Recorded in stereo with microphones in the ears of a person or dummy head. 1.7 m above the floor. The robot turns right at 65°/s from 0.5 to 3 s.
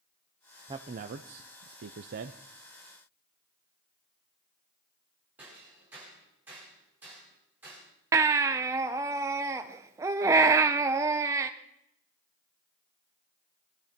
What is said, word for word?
Captain Networks, the speaker said.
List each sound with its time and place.
0.7 s a man speaking: 155° right, 0.6 m; by 2.4 s 45° right, 0.6 m
5.4 s hammering: 5° right (ahead or behind), 5 m
8.1 s a baby crying: 15° right (ahead or behind), 0.7 m